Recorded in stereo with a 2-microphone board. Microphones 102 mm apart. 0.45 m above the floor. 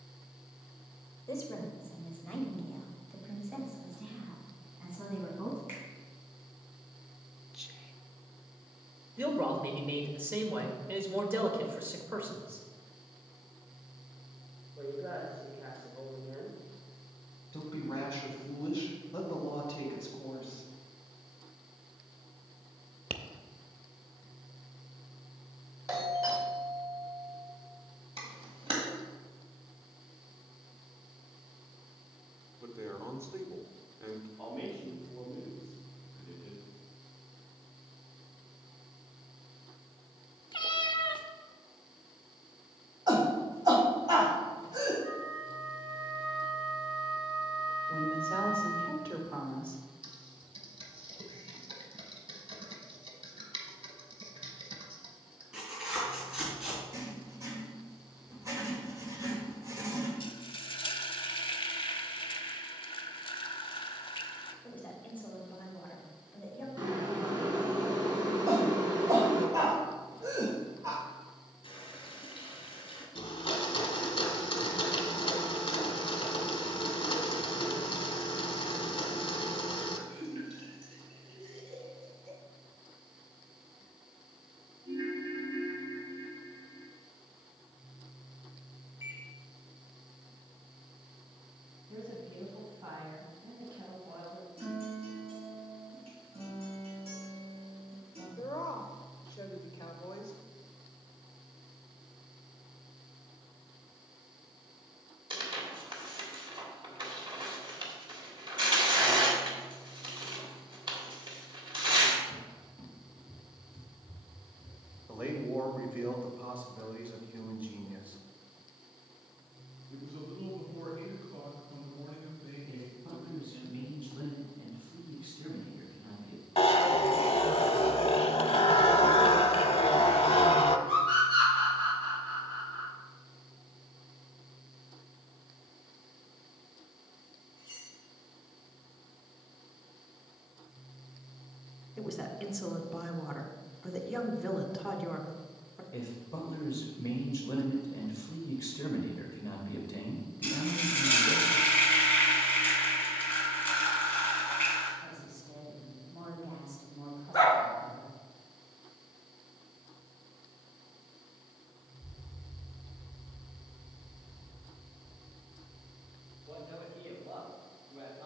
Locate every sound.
1.3 s a woman speaking: 35° left (ahead or behind), 1.6 m; by 5.6 s 15° right (ahead or behind), 4 m
5.7 s a finger snap: 25° right (ahead or behind), 3 m
7.5 s whispering: centre (ahead or behind), 0.7 m
9.2 s a man speaking: 20° right (ahead or behind), 1.3 m
14.8 s a woman speaking: 20° right (ahead or behind), 1.2 m
17.5 s a woman speaking: 30° left (ahead or behind), 2.0 m
23.1 s tapping: 70° right (ahead or behind), 0.5 m
25.9 s a doorbell: 30° right (ahead or behind), 2 m
28.2 s a camera shutter: 70° right (ahead or behind), 1.9 m
32.6 s a man speaking: 25° right (ahead or behind), 0.9 m
34.4 s a man speaking: 5° right (ahead or behind), 3.5 m
40.5 s a cat meowing: 50° left (ahead or behind), 0.6 m
43.1 s a shout: 45° right (ahead or behind), 3 m
45.0 s a flute: 5° right (ahead or behind), 2.5 m
47.9 s a woman speaking: 25° right (ahead or behind), 1.4 m
50.0 s typing on a keyboard: 65° right (ahead or behind), 1.2 m
55.5 s tearing paper: 5° right (ahead or behind), 3.5 m
56.9 s writing: 30° right (ahead or behind), 1.9 m
60.2 s frying: 55° left (ahead or behind), 0.6 m
64.6 s a woman speaking: 15° left (ahead or behind), 2 m
66.8 s boiling: 40° right (ahead or behind), 2 m
68.5 s a shout: 35° right (ahead or behind), 1.2 m
71.6 s a running tap: 60° left (ahead or behind), 2.5 m
73.2 s a blender: 55° left (ahead or behind), 1.1 m
80.1 s a splash: 75° right (ahead or behind), 3.5 m
84.8 s a ringtone: 50° right (ahead or behind), 3 m
89.0 s a microwave: 35° right (ahead or behind), 2.5 m
91.9 s a woman speaking: 50° right (ahead or behind), 4 m
94.6 s a guitar: 80° right, 4 m
98.4 s a woman speaking: 40° left (ahead or behind), 1.3 m
105.3 s tearing paper: 55° right (ahead or behind), 1.6 m
112.3 s a cupboard door: 70° right (ahead or behind), 2.5 m
115.1 s a man speaking: 15° right (ahead or behind), 1.5 m
119.9 s a man speaking: 75° right (ahead or behind), 3.5 m
122.7 s a man speaking: 55° right (ahead or behind), 3.5 m
126.6 s a zipper: 70° left (ahead or behind), 0.5 m
130.9 s a scream: 55° right (ahead or behind), 4 m
137.6 s cutlery clinking: 45° right (ahead or behind), 3.5 m
142.0 s a woman speaking: centre (ahead or behind), 1.1 m
145.9 s a man speaking: 30° left (ahead or behind), 1.8 m
150.4 s frying: 20° left (ahead or behind), 1.8 m
155.0 s a woman speaking: 35° right (ahead or behind), 2 m
157.3 s a dog barking: 40° left (ahead or behind), 1.7 m
162.0 s an explosion: 45° right (ahead or behind), 1.1 m
166.4 s a man speaking: 55° right (ahead or behind), 4 m